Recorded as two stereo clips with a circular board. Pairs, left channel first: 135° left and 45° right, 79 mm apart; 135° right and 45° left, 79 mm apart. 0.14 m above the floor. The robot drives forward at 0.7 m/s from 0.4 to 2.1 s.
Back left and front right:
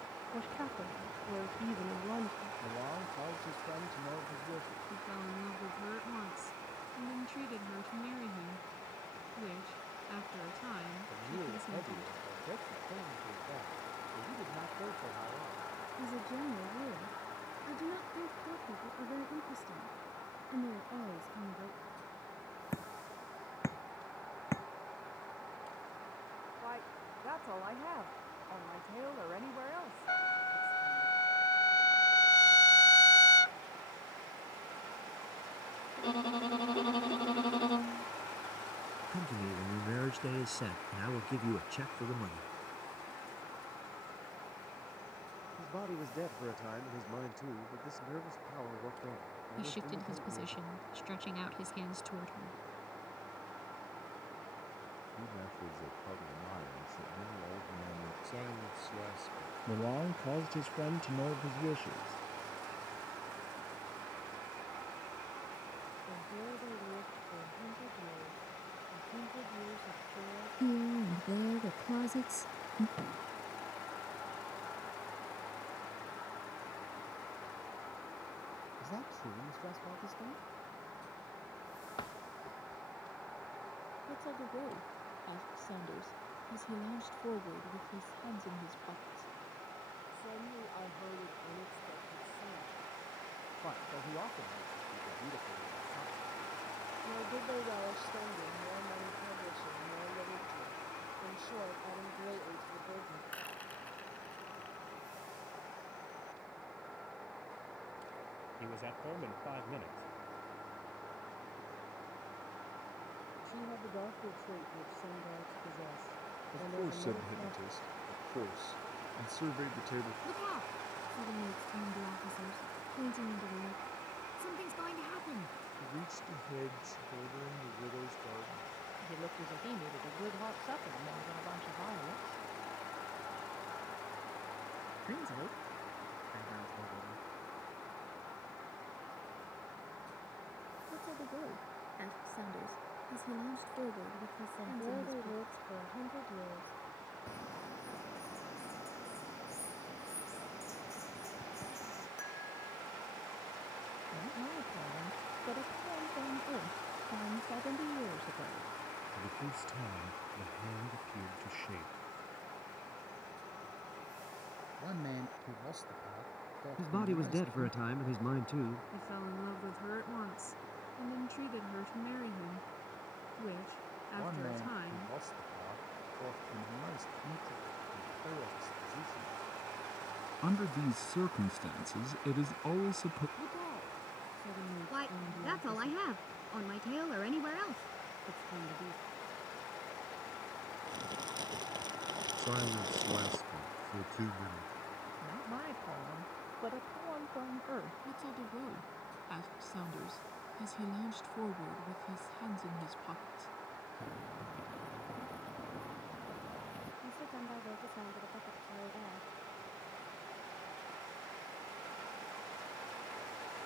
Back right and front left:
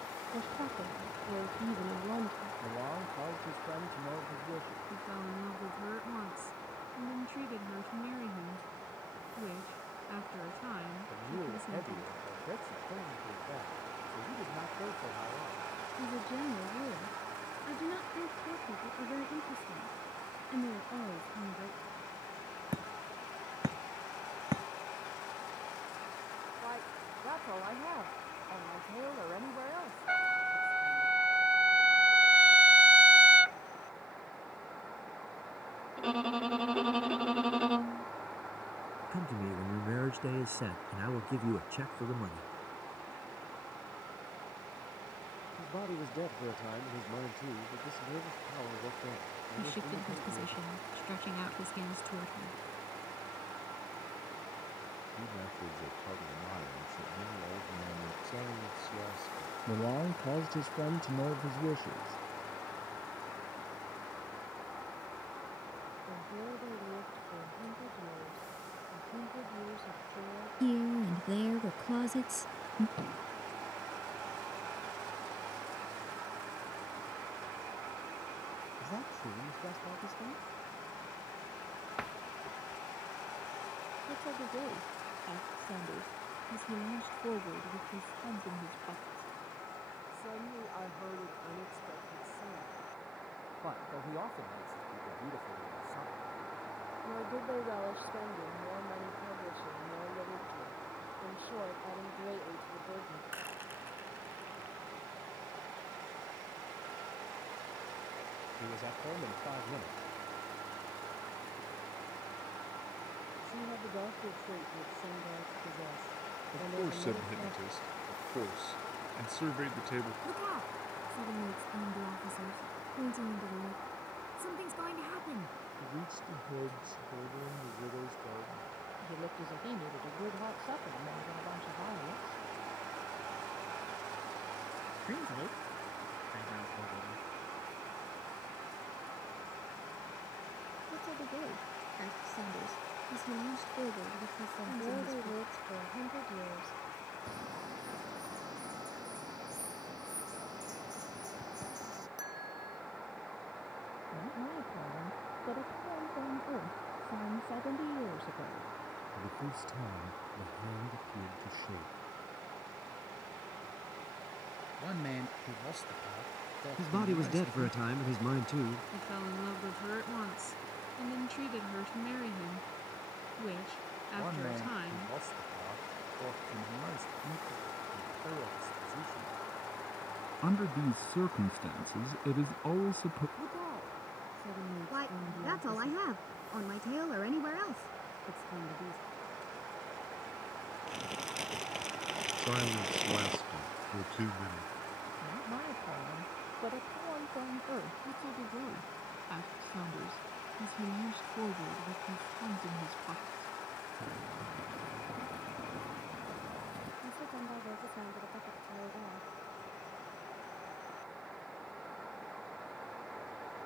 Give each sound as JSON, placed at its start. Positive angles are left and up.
{"t": 0.3, "sound": "a woman speaking", "azimuth_deg": 30}
{"t": 2.6, "sound": "a man speaking", "azimuth_deg": -10}
{"t": 4.9, "sound": "a woman speaking", "azimuth_deg": 30}
{"t": 11.1, "sound": "a man speaking", "azimuth_deg": -10}
{"t": 16.0, "sound": "a woman speaking", "azimuth_deg": -65}
{"t": 22.7, "sound": "hammering", "azimuth_deg": 85}
{"t": 26.6, "sound": "a woman speaking", "azimuth_deg": 5}
{"t": 30.1, "sound": "a trumpet", "azimuth_deg": 120}
{"t": 36.0, "sound": "a violin", "azimuth_deg": 125}
{"t": 39.1, "sound": "a man speaking", "azimuth_deg": 45}
{"t": 45.6, "sound": "a man speaking", "azimuth_deg": -140}
{"t": 49.6, "sound": "a woman speaking", "azimuth_deg": -145}
{"t": 55.1, "sound": "a man speaking", "azimuth_deg": 180}
{"t": 58.2, "sound": "a man speaking", "azimuth_deg": -130}
{"t": 59.7, "sound": "a man speaking", "azimuth_deg": -145}
{"t": 66.1, "sound": "a woman speaking", "azimuth_deg": 70}
{"t": 70.6, "sound": "a woman speaking", "azimuth_deg": 140}
{"t": 73.0, "sound": "a thud", "azimuth_deg": 30}
{"t": 78.8, "sound": "a man speaking", "azimuth_deg": 175}
{"t": 82.0, "sound": "a door slam", "azimuth_deg": 130}
{"t": 84.1, "sound": "a woman speaking", "azimuth_deg": 160}
{"t": 90.1, "sound": "a woman speaking", "azimuth_deg": 140}
{"t": 93.6, "sound": "a man speaking", "azimuth_deg": 90}
{"t": 97.0, "sound": "a woman speaking", "azimuth_deg": -25}
{"t": 103.3, "sound": "a rattle", "azimuth_deg": 75}
{"t": 108.6, "sound": "a man speaking", "azimuth_deg": 10}
{"t": 113.5, "sound": "a woman speaking", "azimuth_deg": 90}
{"t": 116.5, "sound": "a man speaking", "azimuth_deg": -35}
{"t": 120.2, "sound": "a woman speaking", "azimuth_deg": 75}
{"t": 125.8, "sound": "a man speaking", "azimuth_deg": 50}
{"t": 129.0, "sound": "a woman speaking", "azimuth_deg": 50}
{"t": 135.1, "sound": "a man speaking", "azimuth_deg": 165}
{"t": 140.9, "sound": "a woman speaking", "azimuth_deg": -100}
{"t": 144.6, "sound": "a woman speaking", "azimuth_deg": -160}
{"t": 147.3, "sound": "a bird", "azimuth_deg": 80}
{"t": 152.2, "sound": "a bell", "azimuth_deg": 80}
{"t": 154.1, "sound": "a woman speaking", "azimuth_deg": -145}
{"t": 159.2, "sound": "a man speaking", "azimuth_deg": 40}
{"t": 164.8, "sound": "a man speaking", "azimuth_deg": -45}
{"t": 166.8, "sound": "a man speaking", "azimuth_deg": 140}
{"t": 168.9, "sound": "a woman speaking", "azimuth_deg": 140}
{"t": 174.2, "sound": "a man speaking", "azimuth_deg": -15}
{"t": 180.4, "sound": "a man speaking", "azimuth_deg": -150}
{"t": 183.4, "sound": "a woman speaking", "azimuth_deg": 100}
{"t": 184.9, "sound": "a woman speaking", "azimuth_deg": 25}
{"t": 190.9, "sound": "crumpling", "azimuth_deg": -35}
{"t": 192.4, "sound": "a man speaking", "azimuth_deg": -25}
{"t": 195.2, "sound": "a woman speaking", "azimuth_deg": 15}
{"t": 198.1, "sound": "a woman speaking", "azimuth_deg": 45}
{"t": 204.0, "sound": "boiling", "azimuth_deg": 60}
{"t": 207.0, "sound": "a woman speaking", "azimuth_deg": 55}